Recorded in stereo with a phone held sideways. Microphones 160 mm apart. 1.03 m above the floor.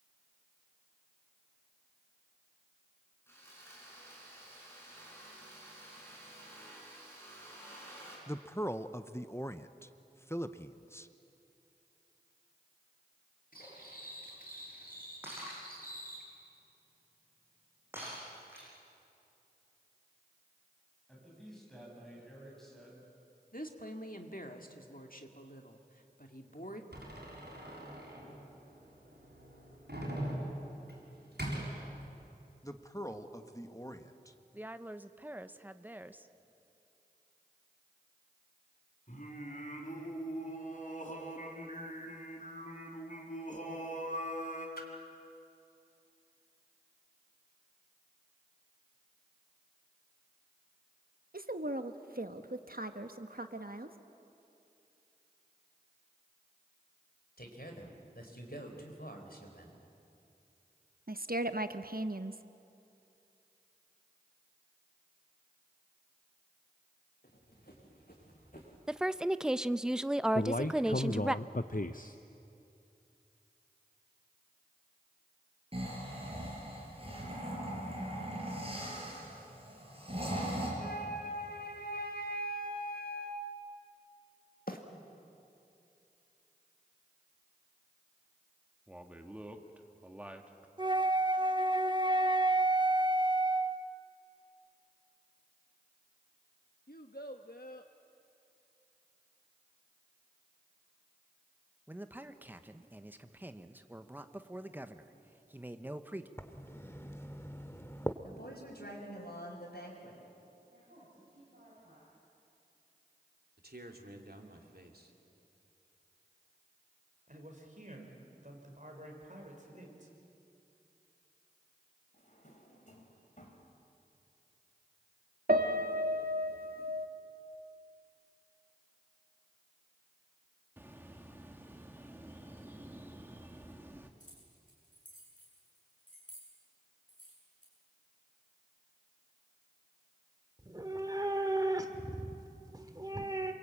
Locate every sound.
3.3 s sawing: 15° left (ahead or behind), 7.5 m
8.3 s a man speaking: 15° left (ahead or behind), 0.7 m
13.5 s cutlery clinking: 60° left (ahead or behind), 9 m
15.2 s breaking glass: 15° right (ahead or behind), 8.5 m
21.1 s a man speaking: centre (ahead or behind), 8.5 m
23.5 s a woman speaking: 60° left (ahead or behind), 2 m
26.9 s a door slam: 80° right, 7 m
32.6 s a man speaking: 20° left (ahead or behind), 1.3 m
34.5 s a woman speaking: 10° right (ahead or behind), 0.9 m
39.1 s singing: 50° left (ahead or behind), 4.5 m
44.8 s a splash: 65° left (ahead or behind), 2.5 m
51.3 s a woman speaking: 65° right (ahead or behind), 1.4 m
57.4 s a man speaking: 65° left (ahead or behind), 4 m
61.1 s a woman speaking: 65° right (ahead or behind), 0.9 m
67.2 s running footsteps: 70° left (ahead or behind), 6 m; by 68.8 s 50° left (ahead or behind), 6 m
68.9 s a woman speaking: 5° right (ahead or behind), 0.5 m
70.3 s a man speaking: 55° left (ahead or behind), 0.6 m
75.7 s snoring: 35° right (ahead or behind), 6.5 m
80.8 s a flute: 80° left, 2 m
84.7 s a bird: 60° left (ahead or behind), 1.9 m
88.9 s a man speaking: 10° right (ahead or behind), 1.4 m
90.8 s a flute: 25° right (ahead or behind), 0.8 m
96.9 s a child speaking: 70° left (ahead or behind), 0.9 m
101.9 s a man speaking: 10° right (ahead or behind), 1.1 m
106.4 s writing: 15° left (ahead or behind), 1.2 m
108.2 s a woman speaking: 80° left, 5 m
110.7 s a woman speaking: 65° right (ahead or behind), 7.5 m
113.6 s a man speaking: 70° right (ahead or behind), 2.5 m
117.3 s a man speaking: 50° right (ahead or behind), 5 m
122.1 s a drawer: 50° left (ahead or behind), 3.5 m
125.5 s a piano: 65° right (ahead or behind), 1.9 m
130.8 s a bird: 15° right (ahead or behind), 1.6 m
134.2 s keys jangling: 50° left (ahead or behind), 7.5 m
140.6 s a cat meowing: 20° right (ahead or behind), 1.4 m